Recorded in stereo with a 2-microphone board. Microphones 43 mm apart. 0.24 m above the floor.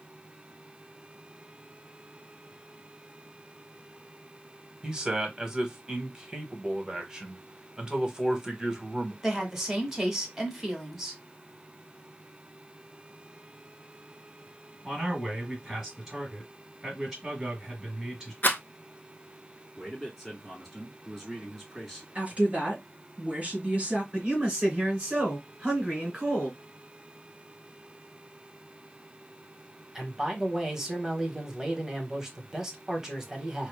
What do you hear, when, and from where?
4.8 s a man speaking: 15° right (ahead or behind), 1.0 m
9.2 s a woman speaking: 5° right (ahead or behind), 1.3 m
14.8 s a man speaking: 10° right (ahead or behind), 3.5 m
18.4 s a rattle: 50° left (ahead or behind), 0.5 m
19.8 s a man speaking: centre (ahead or behind), 3 m
22.1 s a woman speaking: 35° right (ahead or behind), 2 m
24.1 s a man speaking: 20° right (ahead or behind), 2.5 m
29.9 s a man speaking: 15° right (ahead or behind), 1.0 m